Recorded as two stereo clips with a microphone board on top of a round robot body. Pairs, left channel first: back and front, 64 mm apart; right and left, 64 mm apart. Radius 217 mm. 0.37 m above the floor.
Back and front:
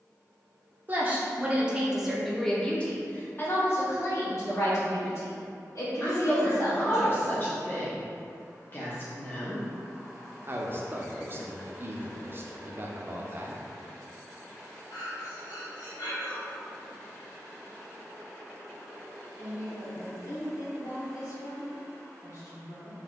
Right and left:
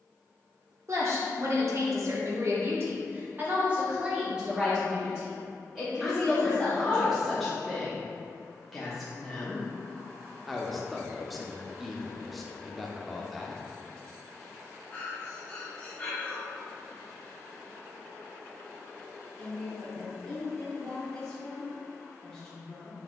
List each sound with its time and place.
0.9 s a woman speaking: 55° left, 1.6 m; by 7.0 s 175° right, 3 m
6.0 s a woman speaking: straight behind, 1.4 m
10.5 s a man speaking: straight ahead, 1.0 m
14.9 s breathing: 160° right, 1.5 m
19.4 s a woman speaking: 170° right, 1.7 m